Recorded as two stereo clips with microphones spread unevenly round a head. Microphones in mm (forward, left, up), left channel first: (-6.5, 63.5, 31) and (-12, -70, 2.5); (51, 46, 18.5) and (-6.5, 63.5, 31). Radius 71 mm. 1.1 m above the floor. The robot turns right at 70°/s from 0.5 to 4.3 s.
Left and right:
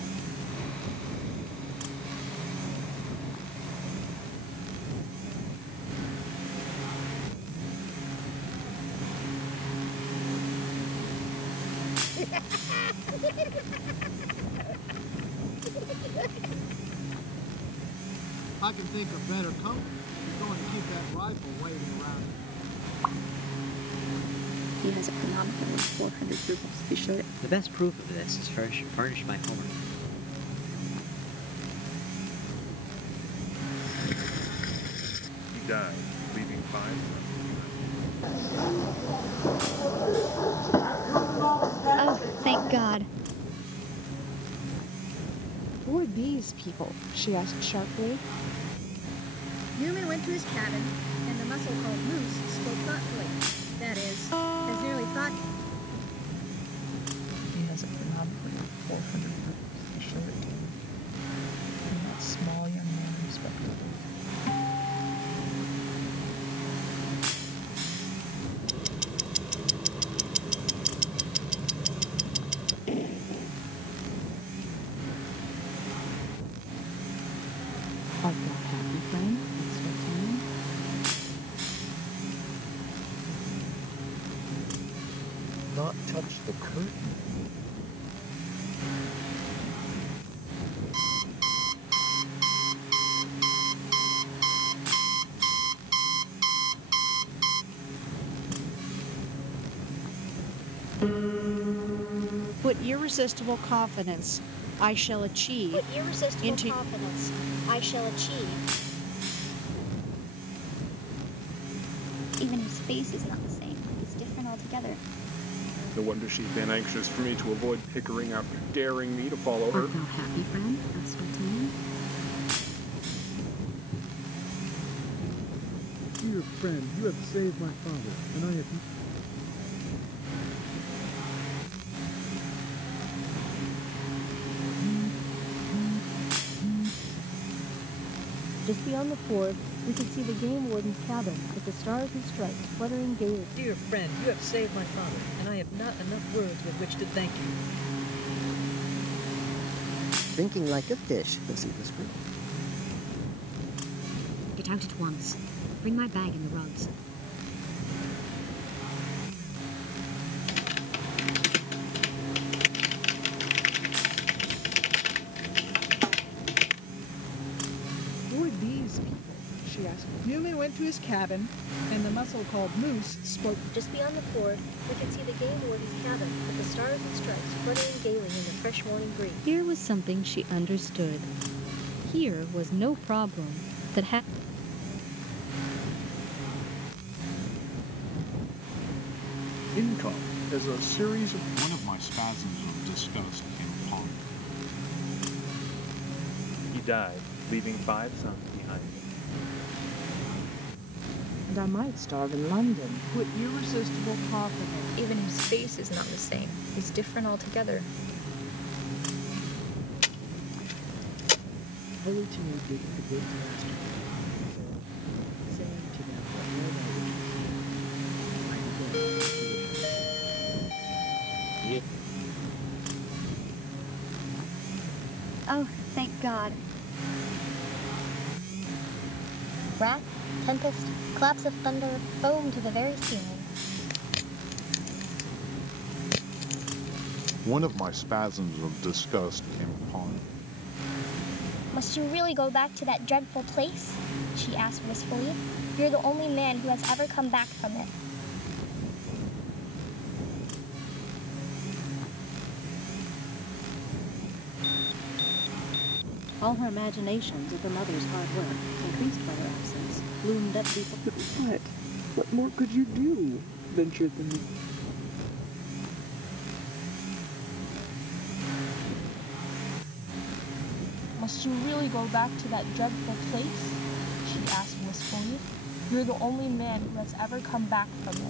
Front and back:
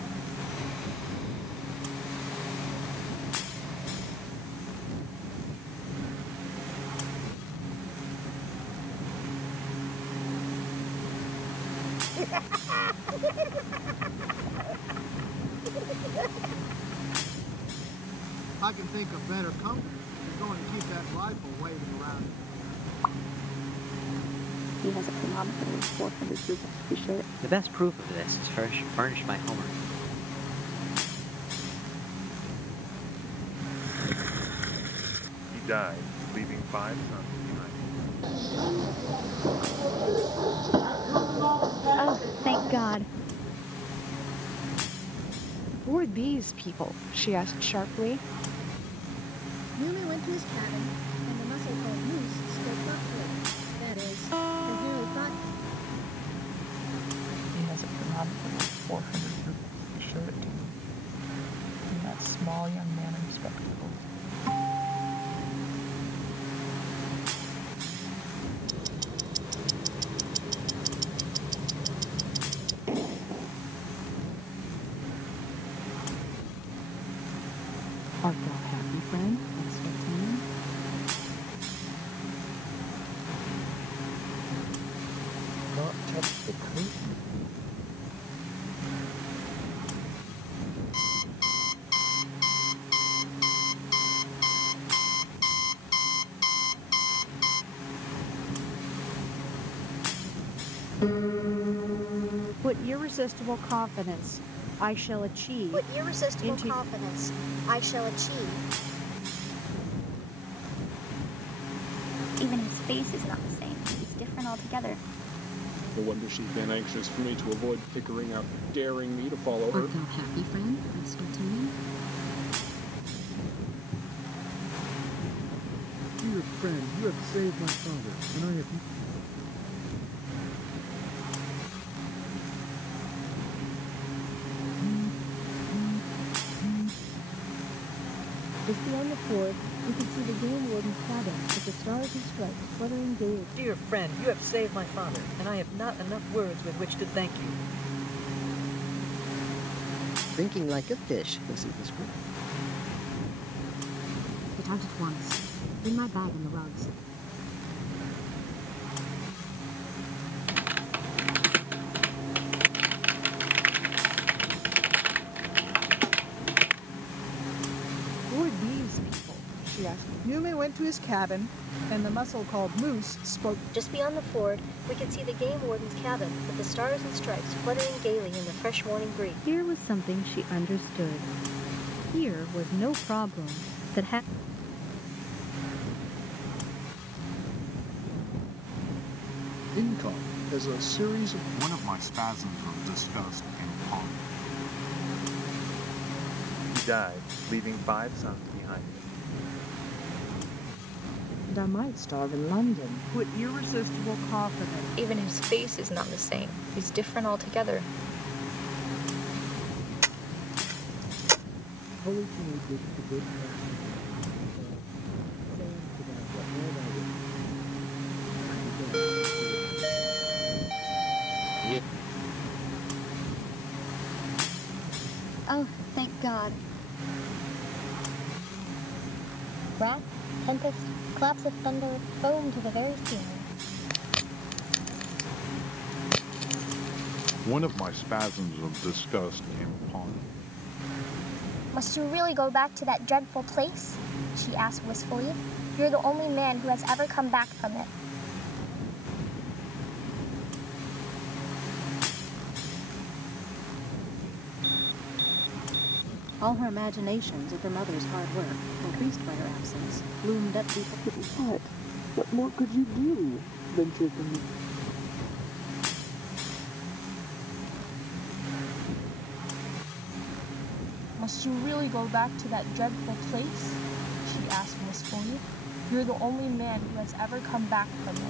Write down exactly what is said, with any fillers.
I can think of better comfort. You're going to keep that rifle waving around. He has a phenomenal four hundred proof of T-shirt. The best proof of this is furnished, furnished by Homer. He died, leaving five sons behind. Oh, thank God. Who are these people? She asked sharply. Newman went to his cabin, and the muscle called Moose spoke thoughtfully. That is, as nearly thought. He has a phenomenal four hundred proof T-shirt, and that small young man in spectacles. Art thou happy, friend? Asked D'Artagnan. Not touch the curtain. Put irresistible confidence I shall achieve. Put irresistible into confidence I shall achieve. Even his face is not the same. He's different altogether. No wonder she's been anxious for me to avoid Pickering after daring me to follow her. Art thou happy, friend? Asked D'Artagnan. Dear friend, you have saved my father, and I have... Just beyond the ford, we could see the game warden's cabin with the stars and stripes fluttering gaily. Dear friend, you have saved my father, and I have not enough words with which to thank you. Drinking like a fish, Pussy whispered. Get out at once. Bring my bag and the rugs. Who are these people? She asked. Newman went to his cabin, and the muscle called Moose spoke. Just beyond the ford, we could see the game warden's cabin with the stars and stripes fluttering gaily in the fresh morning breeze. Here was something she understood. Here was no problem that had. Income is a series of... One of my spasms of disgust came upon me. He died, leaving five sons behind him. And I might starve in London. With irresistible confidence. Even his face is not the same. He's different altogether. Holy to me did the good master say unto them whatever thou wishest. And I began. Yeah. Oh, thank God. Wrath, tempest, claps of thunder, foam to the very ceiling. One of my spasms of disgust came upon me. Must you really go back to that dreadful place? She asked wistfully. You're the only man who has ever come back from it. All her imaginations of her mother's hard work, increased by her absence, loomed up before... But what? What more could you do? Ventured the... Must you really go back to that dreadful place? She asked wistfully. You're the only man who has ever come back from it.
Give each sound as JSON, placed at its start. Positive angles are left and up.
{"t": 12.2, "sound": "laughter", "azimuth_deg": 120}
{"t": 18.6, "sound": "a man speaking", "azimuth_deg": 140}
{"t": 23.0, "sound": "a pop", "azimuth_deg": -5}
{"t": 24.8, "sound": "a woman speaking", "azimuth_deg": -95}
{"t": 27.4, "sound": "a man speaking", "azimuth_deg": 100}
{"t": 33.6, "sound": "a sliding door", "azimuth_deg": 110}
{"t": 35.5, "sound": "a man speaking", "azimuth_deg": 100}
{"t": 38.2, "sound": "a zipper", "azimuth_deg": 155}
{"t": 42.0, "sound": "a woman speaking", "azimuth_deg": -75}
{"t": 45.9, "sound": "a woman speaking", "azimuth_deg": 30}
{"t": 49.8, "sound": "a woman speaking", "azimuth_deg": 180}
{"t": 54.3, "sound": "a guitar", "azimuth_deg": 145}
{"t": 57.5, "sound": "a woman speaking", "azimuth_deg": 110}
{"t": 64.5, "sound": "a guitar", "azimuth_deg": 125}
{"t": 68.7, "sound": "ticking", "azimuth_deg": -175}
{"t": 72.9, "sound": "an explosion", "azimuth_deg": 120}
{"t": 78.2, "sound": "a woman speaking", "azimuth_deg": 20}
{"t": 85.7, "sound": "a woman speaking", "azimuth_deg": -165}
{"t": 90.9, "sound": "an alarm clock", "azimuth_deg": -25}
{"t": 101.0, "sound": "a piano", "azimuth_deg": 5}
{"t": 102.6, "sound": "a woman speaking", "azimuth_deg": -130}
{"t": 105.7, "sound": "a woman speaking", "azimuth_deg": 135}
{"t": 112.4, "sound": "a woman speaking", "azimuth_deg": 40}
{"t": 116.0, "sound": "a man speaking", "azimuth_deg": -165}
{"t": 119.7, "sound": "a woman speaking", "azimuth_deg": 160}
{"t": 123.7, "sound": "tapping", "azimuth_deg": 10}
{"t": 126.2, "sound": "a man speaking", "azimuth_deg": 150}
{"t": 134.8, "sound": "a phone buzzing", "azimuth_deg": 20}
{"t": 138.7, "sound": "a woman speaking", "azimuth_deg": -175}
{"t": 143.6, "sound": "a man speaking", "azimuth_deg": 110}
{"t": 150.4, "sound": "a man speaking", "azimuth_deg": -110}
{"t": 154.6, "sound": "a woman speaking", "azimuth_deg": -135}
{"t": 160.5, "sound": "typing on a keyboard", "azimuth_deg": 110}
{"t": 166.0, "sound": "a snare drum", "azimuth_deg": -150}
{"t": 168.3, "sound": "a woman speaking", "azimuth_deg": 105}
{"t": 170.2, "sound": "a woman speaking", "azimuth_deg": 125}
{"t": 173.7, "sound": "a woman speaking", "azimuth_deg": 85}
{"t": 179.5, "sound": "a woman speaking", "azimuth_deg": -70}
{"t": 189.8, "sound": "a man speaking", "azimuth_deg": 165}
{"t": 191.5, "sound": "a man speaking", "azimuth_deg": 130}
{"t": 196.7, "sound": "a man speaking", "azimuth_deg": 140}
{"t": 201.5, "sound": "a woman speaking", "azimuth_deg": -30}
{"t": 203.1, "sound": "a woman speaking", "azimuth_deg": 25}
{"t": 205.0, "sound": "a woman speaking", "azimuth_deg": 90}
{"t": 210.0, "sound": "breathing", "azimuth_deg": 125}
{"t": 212.0, "sound": "a man speaking", "azimuth_deg": -125}
{"t": 218.9, "sound": "a doorbell", "azimuth_deg": 75}
{"t": 225.5, "sound": "a woman speaking", "azimuth_deg": -20}
{"t": 229.8, "sound": "a woman speaking", "azimuth_deg": -155}
{"t": 233.9, "sound": "chewing", "azimuth_deg": 55}
{"t": 237.4, "sound": "a man speaking", "azimuth_deg": -60}
{"t": 241.7, "sound": "a woman speaking", "azimuth_deg": 130}
{"t": 254.6, "sound": "an alarm", "azimuth_deg": 120}
{"t": 256.4, "sound": "a woman speaking", "azimuth_deg": 140}
{"t": 261.1, "sound": "a woman speaking", "azimuth_deg": -65}
{"t": 271.2, "sound": "a woman speaking", "azimuth_deg": 145}